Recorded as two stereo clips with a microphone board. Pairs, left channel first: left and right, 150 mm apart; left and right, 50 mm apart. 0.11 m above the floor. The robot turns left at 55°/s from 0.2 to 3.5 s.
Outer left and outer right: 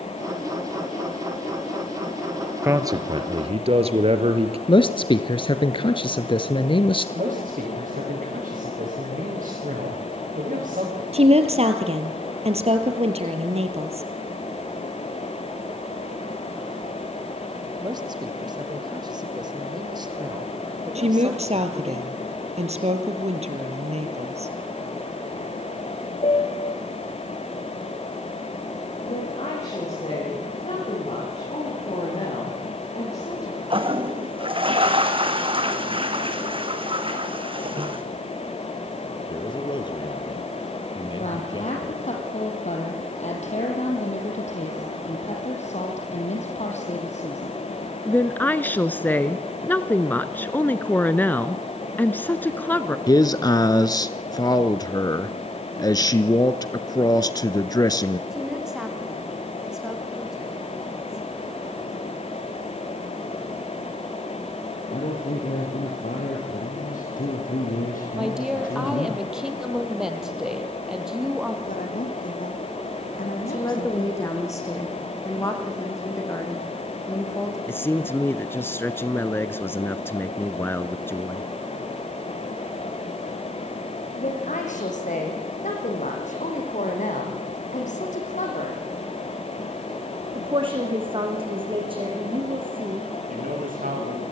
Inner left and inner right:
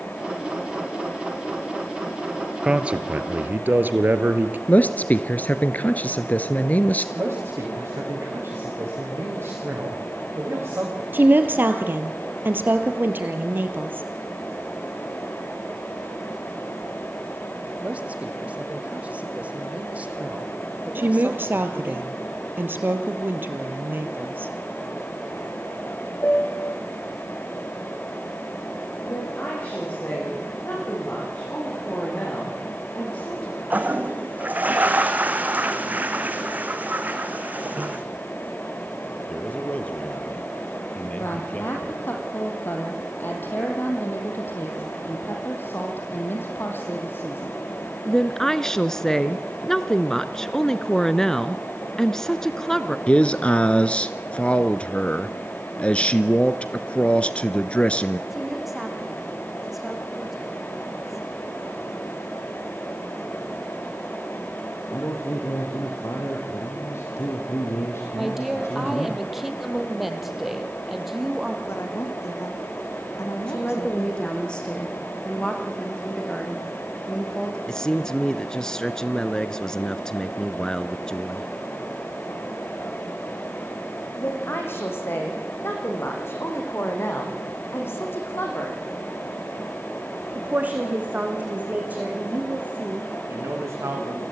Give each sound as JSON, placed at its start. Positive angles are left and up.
{"t": 2.6, "sound": "a man speaking", "azimuth_deg": -25, "distance_m": 1.7}
{"t": 4.7, "sound": "a man speaking", "side_deg": 35, "distance_m": 1.5}
{"t": 7.2, "sound": "a man speaking", "side_deg": -60, "distance_m": 9.5}
{"t": 11.1, "sound": "a woman speaking", "side_deg": -45, "distance_m": 3.0}
{"t": 17.8, "sound": "a man speaking", "side_deg": -30, "distance_m": 4.0}
{"t": 20.9, "sound": "a woman speaking", "side_deg": -50, "distance_m": 2.5}
{"t": 26.2, "sound": "a piano", "side_deg": 45, "distance_m": 1.5}
{"t": 29.0, "sound": "a woman speaking", "side_deg": 50, "distance_m": 8.5}
{"t": 33.7, "sound": "a toilet flushing", "side_deg": -35, "distance_m": 1.8}
{"t": 39.3, "sound": "a man speaking", "side_deg": 35, "distance_m": 2.5}
{"t": 41.2, "sound": "a woman speaking", "side_deg": 50, "distance_m": 3.5}
{"t": 48.0, "sound": "a woman speaking", "side_deg": 10, "distance_m": 1.1}
{"t": 53.1, "sound": "a man speaking", "side_deg": 25, "distance_m": 1.2}
{"t": 58.3, "sound": "a woman speaking", "side_deg": -5, "distance_m": 6.0}
{"t": 64.9, "sound": "a man speaking", "side_deg": 70, "distance_m": 4.0}
{"t": 68.1, "sound": "a woman speaking", "side_deg": -5, "distance_m": 3.0}
{"t": 71.7, "sound": "a woman speaking", "side_deg": 75, "distance_m": 5.0}
{"t": 73.5, "sound": "a woman speaking", "side_deg": 20, "distance_m": 6.0}
{"t": 77.7, "sound": "a man speaking", "side_deg": 15, "distance_m": 1.2}
{"t": 84.2, "sound": "a woman speaking", "side_deg": 60, "distance_m": 6.5}
{"t": 90.3, "sound": "a woman speaking", "side_deg": -35, "distance_m": 6.0}
{"t": 93.3, "sound": "a man speaking", "side_deg": -70, "distance_m": 7.0}